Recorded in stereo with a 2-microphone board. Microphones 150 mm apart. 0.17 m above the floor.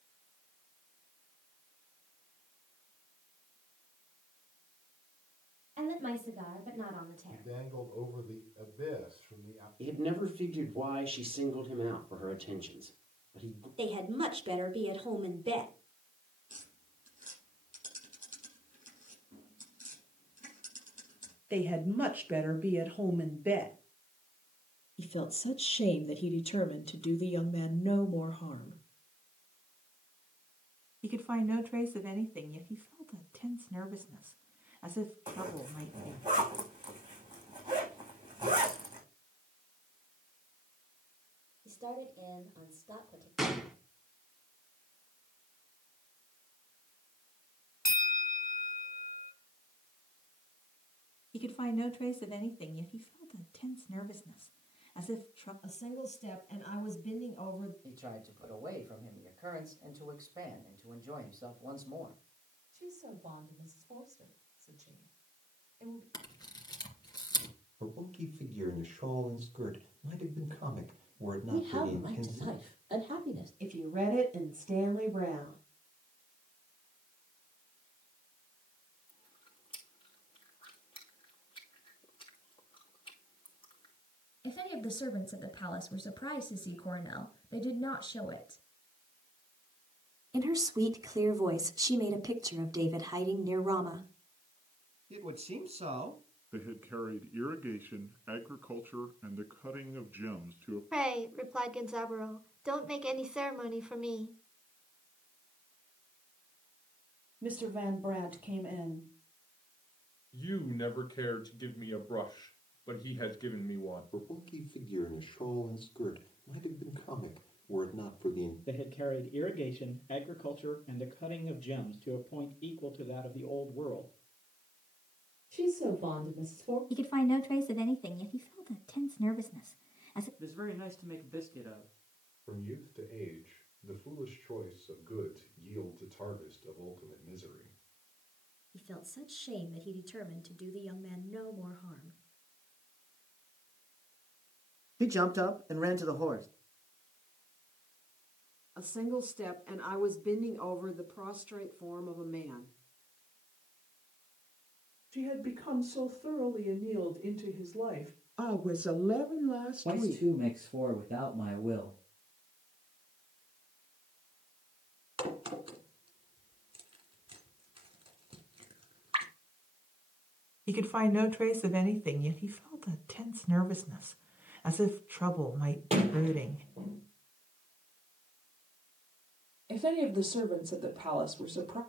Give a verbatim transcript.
I lit my cigar, but not on the tip. He dangled over the abyss from the outside. He had never figured why she singled him out for her attentions. But he... They had much better be at home in bed. They had much better be at home in bed. He felt such shame that he determined to do the young man no more harm. He could find no trace of anything, yet he felt a tense nervousness, as if trouble might be. He started in on Scott Whittaker. He could find no trace of anything, yet he felt a tense nervousness, as if trouble... A single step, and I was bending over... He tried to put away from him the occurrence and to expand and to enjoy himself once more. She's so fond of Missus Forster, said Jane. It will be... Her bulky figure in a shawl and skirt might have been comic, were it not for the intensity. Life and happiness. If you read it in Stanley Brown. If any of the servants at the palace were surprised to see Coronel, they did not show it. In her sweet, clear voice, she made a picture of David hiding near Rama. It would seem so. They had carried irrigation, agriculture, and the cutting of gems to a... Pray, replied Gonzaburo, don't make any ceremony for me. Mister Van Brandt came in. You never cared to give me a brush, but he has given me one. Her bulky figure in a shawl and skirt might have been comic, were it not for the... They had carried irrigation, agriculture, and the cutting of gems to a point equal to that of the old world. She's so fond of Missus Forster. He could find no trace of anything, yet he felt a tense nervousness, as if... It is very nice to make a biscuit of. From youth to age, the foolish choice of good yields its harvest of ultimate misery. He felt such shame that he determined to do the young man no more harm. He jumped up and ran to the horse. A single step, and I was bending over the prostrate form of a man. She had become so thoroughly annealed into his life. I was eleven last week. Twice two makes four without my will. He could find no trace of anything, yet he felt a tense nervousness, as if trouble might be brooding. If any of the servants at the palace were surprised,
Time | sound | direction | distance
5.8 | a woman speaking | 55° right (ahead or behind) | 6.5 m
7.3 | a man speaking | 40° right (ahead or behind) | 9 m
9.8 | a man speaking | 40° right (ahead or behind) | 4.5 m
13.8 | a woman speaking | 40° right (ahead or behind) | 1.9 m
16.5 | tapping | 60° right (ahead or behind) | 6.5 m
21.5 | a woman speaking | 10° right (ahead or behind) | 3 m
25.0 | a woman speaking | 45° left (ahead or behind) | 1.9 m
31.0 | a woman speaking | 15° right (ahead or behind) | 1.5 m
35.3 | a zipper | 30° right (ahead or behind) | 6 m
41.6 | a woman speaking | 25° right (ahead or behind) | 5.5 m
43.4 | a gunshot | 5° right (ahead or behind) | 1.8 m
47.9 | a bell | 80° left | 1.0 m
51.3 | a woman speaking | 40° left (ahead or behind) | 1.8 m
55.6 | a woman speaking | 50° left (ahead or behind) | 3.5 m
57.8 | a man speaking | 25° right (ahead or behind) | 5 m
62.7 | a woman speaking | 50° right (ahead or behind) | 8.5 m
66.1 | a camera shutter | 25° left (ahead or behind) | 2.5 m
67.8 | a man speaking | 50° right (ahead or behind) | 5 m
71.5 | a man speaking | 45° right (ahead or behind) | 7 m
73.6 | a woman speaking | 60° right (ahead or behind) | 3.5 m
79.1 | chewing | 35° left (ahead or behind) | 2.5 m
84.4 | a woman speaking | 25° left (ahead or behind) | 1.9 m
90.3 | a woman speaking | 25° right (ahead or behind) | 1.4 m
95.1 | a man speaking | 45° right (ahead or behind) | 1.5 m
96.5 | a man speaking | 15° right (ahead or behind) | 1.3 m
100.9 | a woman speaking | 5° right (ahead or behind) | 1.1 m
107.4 | a woman speaking | 15° right (ahead or behind) | 4.5 m
110.3 | a man speaking | 25° left (ahead or behind) | 2 m
114.1 | a man speaking | 35° left (ahead or behind) | 3 m
118.7 | a man speaking | 45° left (ahead or behind) | 2 m
125.5 | a woman speaking | 55° right (ahead or behind) | 3 m
126.9 | a woman speaking | 30° left (ahead or behind) | 1.5 m
130.4 | a man speaking | 20° right (ahead or behind) | 1.6 m
132.5 | a man speaking | 5° right (ahead or behind) | 3.5 m
138.7 | a woman speaking | centre (ahead or behind) | 2.5 m
145.0 | a man speaking | 20° right (ahead or behind) | 1.5 m
148.8 | a woman speaking | 10° right (ahead or behind) | 1.9 m
155.1 | a woman speaking | 45° right (ahead or behind) | 6.5 m
158.4 | a woman speaking | 10° right (ahead or behind) | 2.0 m
159.8 | a man speaking | 65° right (ahead or behind) | 4 m
165.2 | a crack | 40° right (ahead or behind) | 1.9 m
170.7 | a woman speaking | 15° right (ahead or behind) | 1.2 m
175.9 | a sliding door | 45° right (ahead or behind) | 5 m
179.7 | a woman speaking | 35° right (ahead or behind) | 5 m